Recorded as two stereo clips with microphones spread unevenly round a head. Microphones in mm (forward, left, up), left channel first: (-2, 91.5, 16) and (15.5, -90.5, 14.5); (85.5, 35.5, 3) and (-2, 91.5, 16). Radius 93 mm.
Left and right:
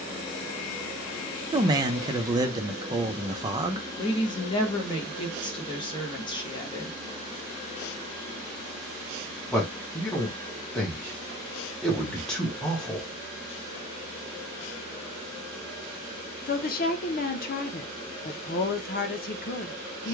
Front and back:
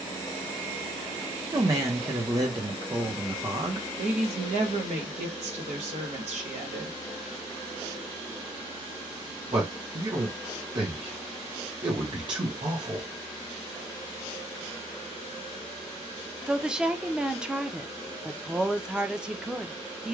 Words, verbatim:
No man could have lived in the cold and the fog. Ladies never make gifts to their servants, she added. But you don't think it would be too awful? So the Shaggy Man tried it, but pull as hard as he could,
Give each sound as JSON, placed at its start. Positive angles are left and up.
{"t": 1.5, "sound": "a man speaking", "azimuth_deg": -150, "distance_m": 0.6}
{"t": 4.0, "sound": "a woman speaking", "azimuth_deg": 160, "distance_m": 0.9}
{"t": 9.5, "sound": "a man speaking", "azimuth_deg": 180, "distance_m": 1.0}
{"t": 16.5, "sound": "a woman speaking", "azimuth_deg": 60, "distance_m": 0.6}